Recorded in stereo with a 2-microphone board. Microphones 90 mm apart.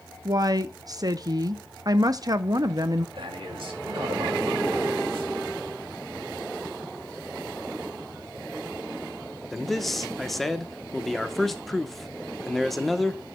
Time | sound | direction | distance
0.2 | a woman speaking | 45° right (ahead or behind) | 0.5 m
3.1 | a man speaking | 80° right | 3 m
9.5 | a man speaking | centre (ahead or behind) | 0.9 m